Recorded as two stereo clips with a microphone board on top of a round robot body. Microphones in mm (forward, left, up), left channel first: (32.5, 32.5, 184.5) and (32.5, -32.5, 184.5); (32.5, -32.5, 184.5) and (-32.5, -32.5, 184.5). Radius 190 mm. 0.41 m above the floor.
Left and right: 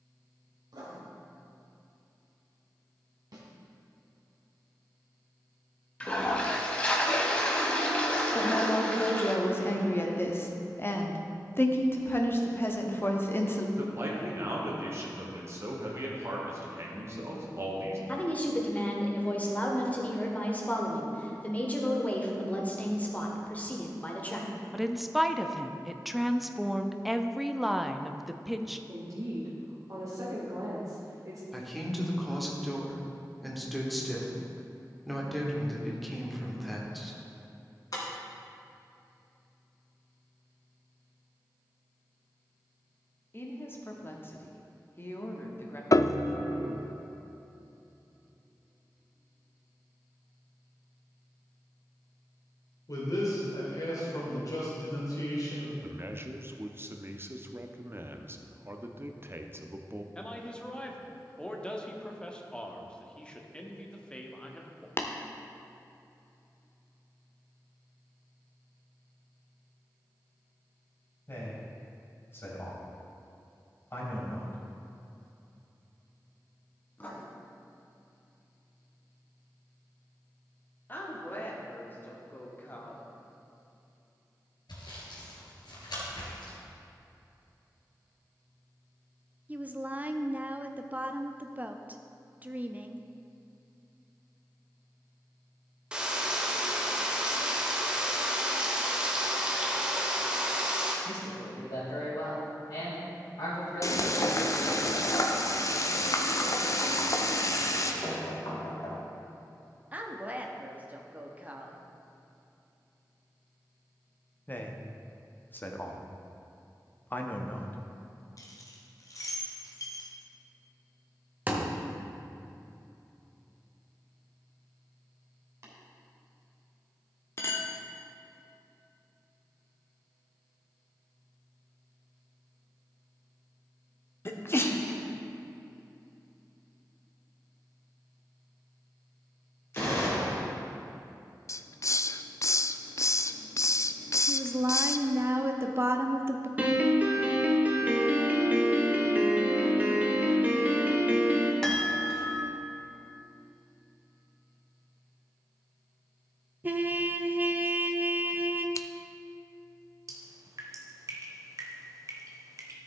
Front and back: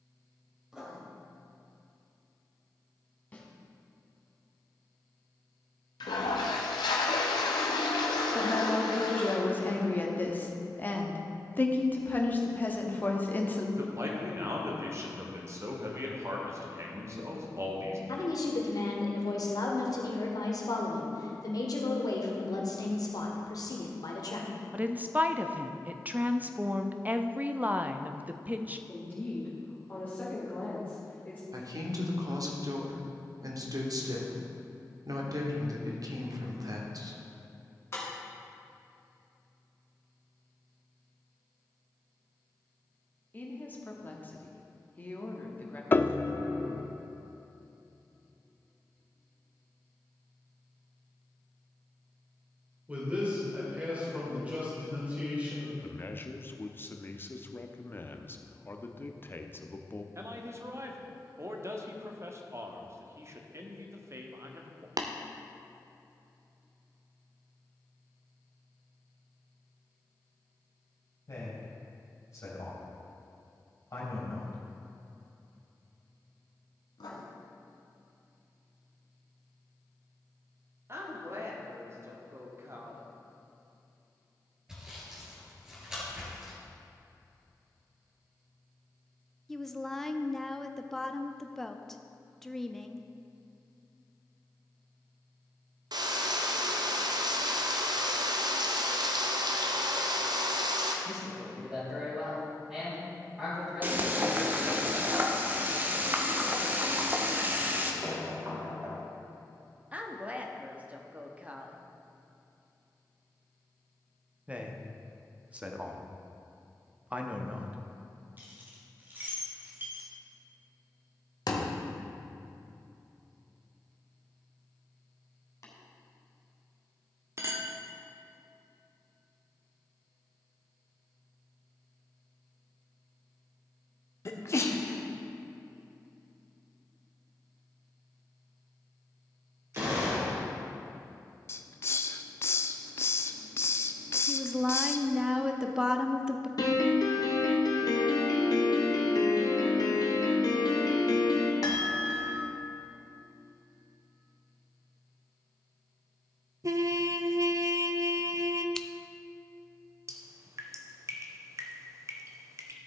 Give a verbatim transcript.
But my Lord Berkshire was angry at this, and, thinking to punish the peasant for his insolence, But likely now that they shouldn't have been so heavy at heart as to hang themselves all these... Having issued the command in a voice loud enough to be heard by his following, the Major rode away from the blood-stained spot, preceded by the trapper. But in spite of him, it transformed every line of the pitch. Indeed, on a second glance, it's... I came to the closet door, and stood still, not doubting that it came from thence. In his perplexity, he ordered the Greco... With this, I pass from the just denunciation. The measures which Synesis recommends are the dictates of a bull. Am I his rival, or does he profess arms that he should envy the fame I have won? Nay, said Hawk, I know not. I'm glad birds don't grow cod. He was lying now at the bottom of the boat, dreaming. These people do that very well, and aren't afraid to... I'm glad birds don't grow cod. Nay, said Hawk, I know not. He was lying now at the bottom of the boat.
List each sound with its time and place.
0.7 s writing: 100° right, 2.5 m
3.3 s a snare drum: 65° right, 2.5 m
6.0 s a toilet flushing: 15° left, 0.8 m
8.3 s a woman speaking: 50° left, 1.4 m
13.8 s a man speaking: 135° right, 2 m
18.1 s a woman speaking: 20° left, 1.8 m
24.7 s a woman speaking: 175° right, 0.8 m
28.9 s a woman speaking: 60° right, 2 m
31.5 s a man speaking: straight behind, 1.8 m
37.9 s breaking glass: 55° left, 2.5 m
43.3 s a woman speaking: 50° left, 1.7 m
45.9 s a piano: 55° left, 0.6 m
52.9 s a man speaking: 115° left, 2.5 m
55.8 s a man speaking: 50° right, 1.0 m
60.1 s a man speaking: 160° left, 1.3 m
65.0 s tapping: 145° left, 0.5 m
71.3 s a man speaking: 40° left, 3.5 m
77.0 s writing: 25° left, 1.3 m
80.9 s a woman speaking: 140° left, 1.8 m
84.7 s sawing: 100° left, 2.5 m
89.5 s a woman speaking: 80° right, 0.8 m
95.9 s frying: 165° right, 1.0 m
101.0 s a man speaking: 100° left, 4 m
103.8 s frying: 120° left, 1.0 m
108.0 s knocking: 125° left, 2 m
109.9 s a woman speaking: 130° right, 1.3 m
114.5 s a man speaking: 125° left, 1.2 m
118.4 s keys jangling: 120° left, 1.5 m
121.5 s a thud: 25° right, 1.2 m
125.6 s tapping: 45° right, 3.5 m
127.4 s a clink: 135° left, 1.3 m
134.2 s a sneeze: 40° left, 1.4 m
139.7 s a gunshot: 140° left, 3.5 m
141.5 s a hiss: 50° left, 0.5 m
144.3 s a woman speaking: 105° right, 0.9 m
146.6 s a piano: 25° right, 1.3 m
151.6 s a chime: 10° left, 2 m
156.6 s a trumpet: 150° right, 0.7 m
158.8 s scissors: 80° left, 0.6 m
160.1 s dripping: 135° right, 0.8 m